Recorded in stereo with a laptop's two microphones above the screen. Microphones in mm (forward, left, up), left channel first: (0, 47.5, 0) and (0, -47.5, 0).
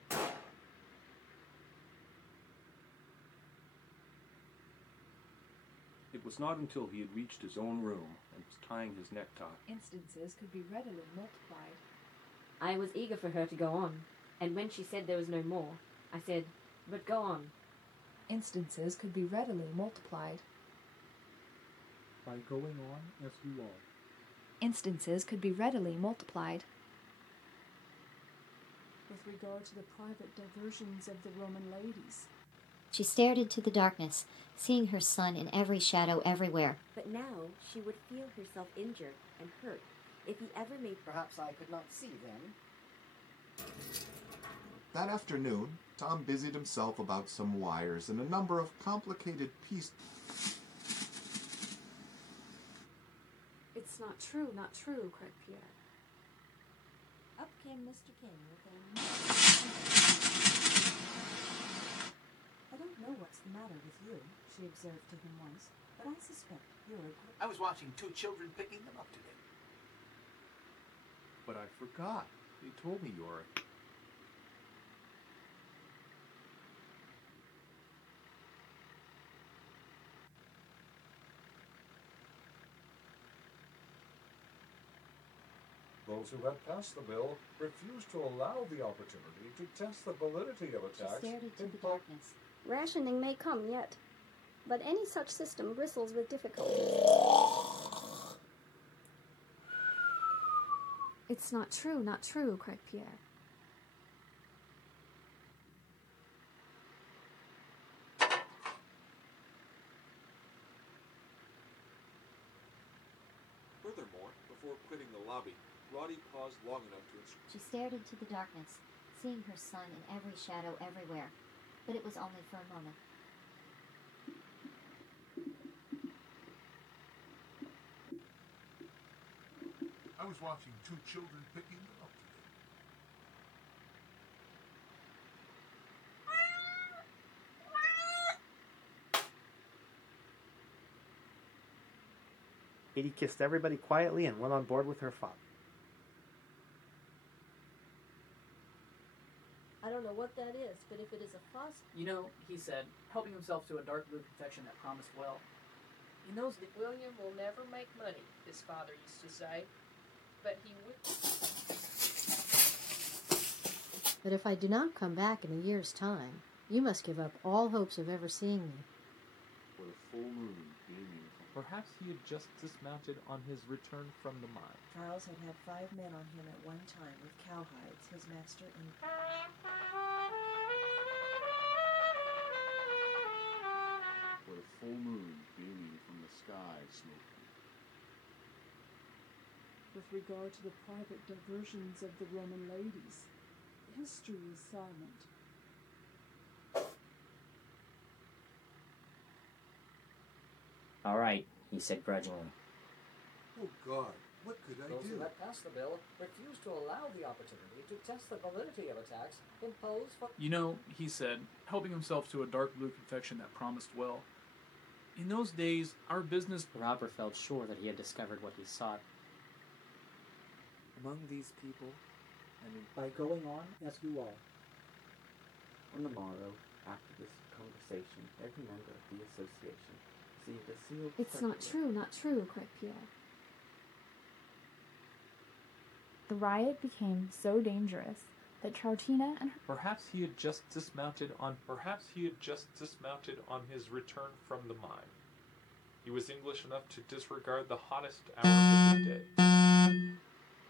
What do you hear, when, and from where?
0.1 s a gunshot: 25° right (ahead or behind), 0.9 m
6.1 s a man speaking: 20° left (ahead or behind), 0.7 m
9.7 s a woman speaking: 5° right (ahead or behind), 1.7 m
12.6 s a woman speaking: 10° right (ahead or behind), 1.2 m
18.3 s a woman speaking: 40° right (ahead or behind), 0.8 m
22.3 s a man speaking: 20° left (ahead or behind), 0.6 m
24.6 s a woman speaking: 5° right (ahead or behind), 0.6 m
29.1 s a woman speaking: 35° left (ahead or behind), 0.7 m
32.9 s a woman speaking: 65° left (ahead or behind), 0.6 m
37.0 s a woman speaking: 15° right (ahead or behind), 0.6 m
41.1 s a man speaking: 20° left (ahead or behind), 1.9 m
43.6 s keys jangling: 45° left (ahead or behind), 1.3 m
44.9 s a man speaking: 40° right (ahead or behind), 1.3 m
50.0 s a bird: 35° left (ahead or behind), 1.0 m
53.8 s a woman speaking: 25° right (ahead or behind), 1.3 m
57.4 s a woman speaking: 75° left (ahead or behind), 1.4 m
59.0 s a bird: 5° right (ahead or behind), 1.7 m
62.7 s a woman speaking: 35° right (ahead or behind), 3 m
67.4 s a man speaking: centre (ahead or behind), 3 m
71.5 s a man speaking: 5° right (ahead or behind), 1.4 m
73.6 s tapping: 15° left (ahead or behind), 0.9 m
86.1 s a man speaking: 15° left (ahead or behind), 1.8 m
91.0 s a woman speaking: 60° left (ahead or behind), 1.3 m
92.7 s a woman speaking: 40° right (ahead or behind), 0.6 m
96.6 s snoring: 75° left (ahead or behind), 0.6 m
101.3 s a woman speaking: 30° left (ahead or behind), 0.6 m
108.2 s dishes clattering: centre (ahead or behind), 2 m
113.8 s a man speaking: centre (ahead or behind), 3 m
117.5 s a woman speaking: 20° left (ahead or behind), 1.3 m
124.3 s boiling: 50° left (ahead or behind), 1.3 m
130.2 s a man speaking: 30° right (ahead or behind), 3 m
136.3 s a cat meowing: 30° left (ahead or behind), 0.7 m
139.1 s breaking glass: 10° left (ahead or behind), 1.2 m
143.0 s a man speaking: 25° right (ahead or behind), 0.6 m
149.8 s a woman speaking: 55° left (ahead or behind), 1.0 m
151.9 s a man speaking: 15° right (ahead or behind), 2 m
156.8 s a woman speaking: 5° left (ahead or behind), 2.5 m
161.0 s running footsteps: 55° left (ahead or behind), 1.4 m; by 164.1 s 20° right (ahead or behind), 1.6 m
164.2 s a woman speaking: 45° right (ahead or behind), 0.6 m
169.8 s a man speaking: 40° left (ahead or behind), 1.0 m
171.6 s a man speaking: 40° left (ahead or behind), 0.5 m
174.9 s a woman speaking: 10° left (ahead or behind), 1.4 m
179.0 s a trumpet: 75° left (ahead or behind), 1.4 m
184.5 s a man speaking: 45° left (ahead or behind), 1.0 m
189.9 s a woman speaking: 10° left (ahead or behind), 0.5 m
196.7 s a whoosh: 30° left (ahead or behind), 1.2 m
201.0 s a man speaking: 30° left (ahead or behind), 1.2 m
203.6 s a man speaking: 35° right (ahead or behind), 2.5 m
204.9 s a man speaking: 55° left (ahead or behind), 1.5 m
210.4 s a man speaking: 5° left (ahead or behind), 1.2 m
216.7 s a man speaking: 45° left (ahead or behind), 0.6 m
221.0 s a man speaking: 25° left (ahead or behind), 1.0 m
223.0 s a man speaking: 35° right (ahead or behind), 2.5 m
225.9 s a man speaking: 30° right (ahead or behind), 1.3 m
231.2 s a woman speaking: 45° left (ahead or behind), 0.6 m
236.3 s a woman speaking: 25° left (ahead or behind), 0.7 m
239.7 s a man speaking: 35° left (ahead or behind), 0.8 m
241.7 s a man speaking: 10° right (ahead or behind), 0.9 m
248.4 s an alarm: 55° left (ahead or behind), 0.7 m